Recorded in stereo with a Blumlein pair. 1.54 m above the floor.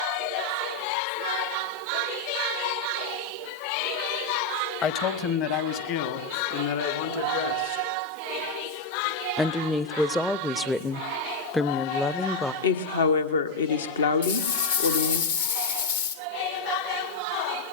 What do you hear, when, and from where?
4.8 s a man speaking: 30° left, 0.9 m; by 7.8 s 55° left, 3 m
9.4 s a woman speaking: 5° left, 0.5 m
12.6 s a woman speaking: 70° left, 1.1 m
14.2 s a rattle: 65° left, 1.6 m